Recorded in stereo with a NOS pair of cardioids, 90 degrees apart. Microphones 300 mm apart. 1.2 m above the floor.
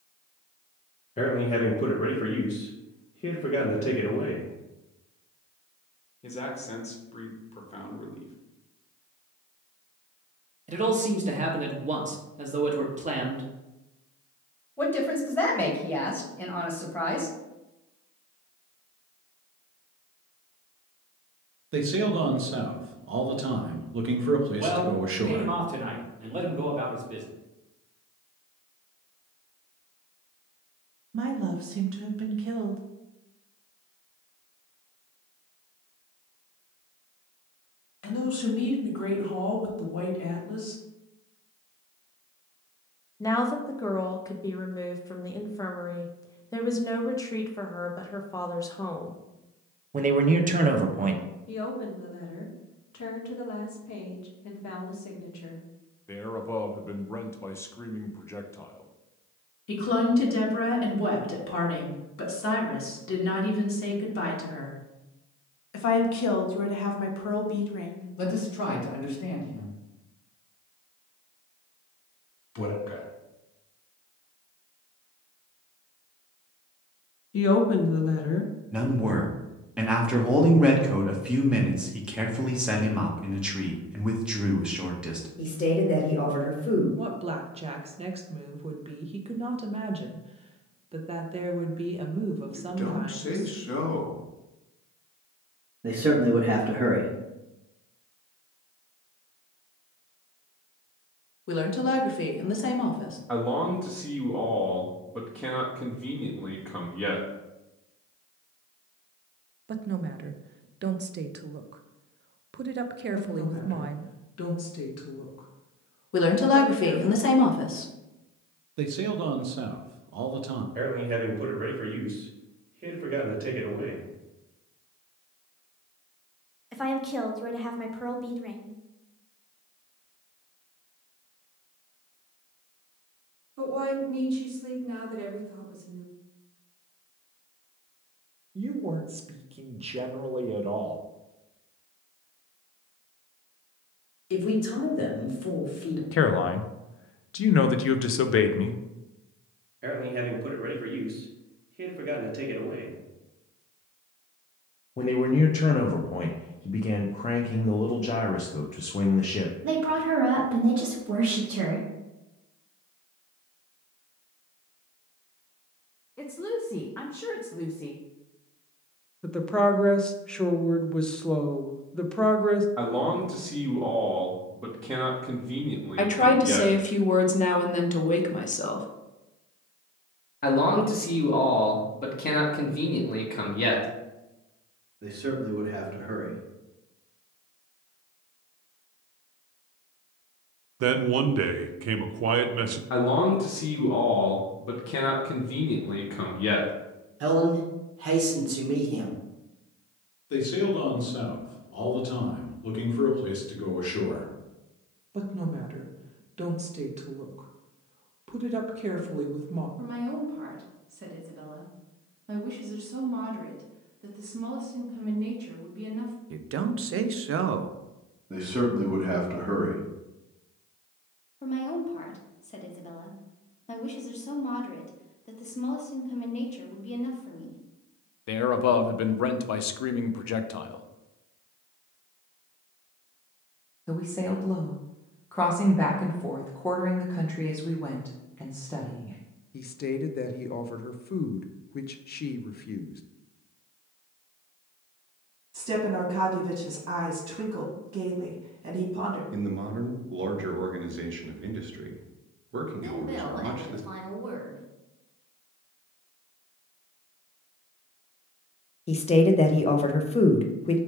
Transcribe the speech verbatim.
Apparently, having put it ready for use, he had forgotten to take it away. His accents breathed profound relief. And it all seems to happen at once, as though it were planned. What difference does that make? He asked, in honest surprise. They sailed on south, all the time, looking for a place well, to go ashore. Take him off tonight, and let him go about his business. My love seemed to have been killed. And those who meet in the great hall with the white atlas? Now that the girl could be removed from the infirmary, there was no retreat for her but her father's home. When they were near turnover point, he opened the letter, turned to the last page, and found the signature. The air above had been rent by a screaming projectile. He clung to Deborah and wept at parting, but Cyrus did not even say goodbye to her. If I am killed, you are to have my pearl bead ring. Let us try to understand him. Puerca. He opened the letter. None were, and after holding Redcoat a few minutes, he carefully set him up in a tree and withdrew a short distance. He stated that he offered her food. What Blackjack's next move would be, he could not imagine, but that there would be a move of some kind. Don't say so. They certainly would have to hurry. We learn telegraphy in the same office. I long to see you all, but cannot conveniently come yet. But no matter. Don't stay to look. Put it up carefully no with mine. Don't stay to look. We learn telegraphy in the same office. They sailed on south, all the time. Apparently, having put it ready for use, he had forgotten to take it away. If I am killed, you are to have my pearl bead ring. But why need she sleep now that every thought was new? You weren't speaking generally at all. If we tie them four feet... Caroline, do you know that you have disobeyed me? Apparently, having put it ready for use, he had forgotten to take it away. When they were near turnover point, he began cranking the little gyroscope to swing the ship. They brought her up and they just worshipped her. It's Lucy. I'm sure it's Lucy. But the progress shoreward was slow. The progress... I long to see you all, but cannot conveniently... I tried to yet. say a few words now and then to wake myself. I long to see you all, but cannot conveniently come yet. They certainly would have to hurry. Then one day came a quiet message. I long to see you all, but cannot conveniently come yet. Helen hastened to meet him. They sailed on south, all the time, looking for a place to go ashore. But no matter. Don't stay to look. Put it up carefully with Mom. For my own part, said Isabella, my wishes are so moderate that the smallest income in nature would be enough. You don't say so. They certainly would have to hurry. For my own part, said Isabella, my wishes are so moderate that the smallest income in nature would be enough for me. The air above had been rent by a screaming projectile. So we sailed low, crossing back and forth, quartering the country as we went, and studying it. He stated that he offered her food, which she refused. Stepan Arkadyevich's eyes twinkled gaily, and he pondered. In the modern, larger organization of industry, working hours are much the final word. He stated that he offered her food, which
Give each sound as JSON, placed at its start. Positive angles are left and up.
{"t": 1.2, "sound": "a man speaking", "azimuth_deg": 25, "distance_m": 0.9}
{"t": 6.2, "sound": "a man speaking", "azimuth_deg": 20, "distance_m": 1.4}
{"t": 10.7, "sound": "a man speaking", "azimuth_deg": -25, "distance_m": 1.3}
{"t": 14.8, "sound": "a woman speaking", "azimuth_deg": 5, "distance_m": 1.5}
{"t": 21.7, "sound": "a man speaking", "azimuth_deg": -45, "distance_m": 1.0}
{"t": 24.6, "sound": "a man speaking", "azimuth_deg": -25, "distance_m": 1.5}
{"t": 31.1, "sound": "a woman speaking", "azimuth_deg": -45, "distance_m": 0.6}
{"t": 38.0, "sound": "a man speaking", "azimuth_deg": 55, "distance_m": 1.9}
{"t": 43.2, "sound": "a woman speaking", "azimuth_deg": 10, "distance_m": 0.7}
{"t": 49.9, "sound": "a man speaking", "azimuth_deg": -25, "distance_m": 0.6}
{"t": 51.5, "sound": "a woman speaking", "azimuth_deg": 65, "distance_m": 1.4}
{"t": 56.1, "sound": "a man speaking", "azimuth_deg": 10, "distance_m": 0.7}
{"t": 59.7, "sound": "a woman speaking", "azimuth_deg": 45, "distance_m": 1.5}
{"t": 65.7, "sound": "a woman speaking", "azimuth_deg": 70, "distance_m": 1.0}
{"t": 68.2, "sound": "a man speaking", "azimuth_deg": 70, "distance_m": 1.6}
{"t": 72.5, "sound": "a man speaking", "azimuth_deg": 55, "distance_m": 2.0}
{"t": 77.3, "sound": "a woman speaking", "azimuth_deg": 50, "distance_m": 0.9}
{"t": 78.7, "sound": "a man speaking", "azimuth_deg": -5, "distance_m": 1.1}
{"t": 85.4, "sound": "a woman speaking", "azimuth_deg": 35, "distance_m": 1.4}
{"t": 87.0, "sound": "a woman speaking", "azimuth_deg": -20, "distance_m": 0.9}
{"t": 92.5, "sound": "a man speaking", "azimuth_deg": 45, "distance_m": 1.3}
{"t": 95.8, "sound": "a man speaking", "azimuth_deg": -35, "distance_m": 1.2}
{"t": 101.5, "sound": "a woman speaking", "azimuth_deg": 45, "distance_m": 1.1}
{"t": 103.3, "sound": "a man speaking", "azimuth_deg": 0, "distance_m": 1.0}
{"t": 109.7, "sound": "a woman speaking", "azimuth_deg": -35, "distance_m": 0.5}
{"t": 113.1, "sound": "a woman speaking", "azimuth_deg": 55, "distance_m": 1.1}
{"t": 116.1, "sound": "a woman speaking", "azimuth_deg": 45, "distance_m": 1.0}
{"t": 118.8, "sound": "a man speaking", "azimuth_deg": -65, "distance_m": 0.5}
{"t": 120.8, "sound": "a man speaking", "azimuth_deg": -30, "distance_m": 1.8}
{"t": 126.7, "sound": "a woman speaking", "azimuth_deg": 0, "distance_m": 1.0}
{"t": 133.6, "sound": "a woman speaking", "azimuth_deg": -65, "distance_m": 1.2}
{"t": 138.6, "sound": "a man speaking", "azimuth_deg": -20, "distance_m": 0.8}
{"t": 144.3, "sound": "a man speaking", "azimuth_deg": 55, "distance_m": 1.6}
{"t": 146.1, "sound": "a man speaking", "azimuth_deg": 50, "distance_m": 0.6}
{"t": 149.8, "sound": "a man speaking", "azimuth_deg": -30, "distance_m": 1.5}
{"t": 155.0, "sound": "a man speaking", "azimuth_deg": 25, "distance_m": 0.5}
{"t": 159.6, "sound": "a woman speaking", "azimuth_deg": -50, "distance_m": 1.0}
{"t": 166.2, "sound": "a woman speaking", "azimuth_deg": 5, "distance_m": 0.6}
{"t": 169.2, "sound": "a woman speaking", "azimuth_deg": 5, "distance_m": 0.6}
{"t": 172.8, "sound": "a man speaking", "azimuth_deg": -10, "distance_m": 1.1}
{"t": 176.0, "sound": "a woman speaking", "azimuth_deg": 25, "distance_m": 0.9}
{"t": 180.4, "sound": "a man speaking", "azimuth_deg": 30, "distance_m": 1.2}
{"t": 185.0, "sound": "a man speaking", "azimuth_deg": -35, "distance_m": 1.5}
{"t": 190.8, "sound": "a man speaking", "azimuth_deg": -55, "distance_m": 0.6}
{"t": 192.9, "sound": "a man speaking", "azimuth_deg": 60, "distance_m": 0.9}
{"t": 197.2, "sound": "a man speaking", "azimuth_deg": -50, "distance_m": 1.4}
{"t": 200.3, "sound": "a man speaking", "azimuth_deg": 50, "distance_m": 1.6}
{"t": 205.1, "sound": "a woman speaking", "azimuth_deg": -20, "distance_m": 1.1}
{"t": 209.8, "sound": "a woman speaking", "azimuth_deg": -35, "distance_m": 1.3}
{"t": 216.3, "sound": "a man speaking", "azimuth_deg": -50, "distance_m": 0.5}
{"t": 218.3, "sound": "a man speaking", "azimuth_deg": -15, "distance_m": 1.2}
{"t": 221.4, "sound": "a woman speaking", "azimuth_deg": 25, "distance_m": 1.2}
{"t": 228.3, "sound": "a man speaking", "azimuth_deg": 65, "distance_m": 0.6}
{"t": 233.9, "sound": "a woman speaking", "azimuth_deg": 5, "distance_m": 0.7}
{"t": 239.5, "sound": "a woman speaking", "azimuth_deg": 35, "distance_m": 0.5}
{"t": 245.5, "sound": "a woman speaking", "azimuth_deg": -60, "distance_m": 1.6}
{"t": 249.3, "sound": "a man speaking", "azimuth_deg": -40, "distance_m": 1.0}
{"t": 252.8, "sound": "a woman speaking", "azimuth_deg": -60, "distance_m": 1.4}
{"t": 258.9, "sound": "a woman speaking", "azimuth_deg": 20, "distance_m": 0.6}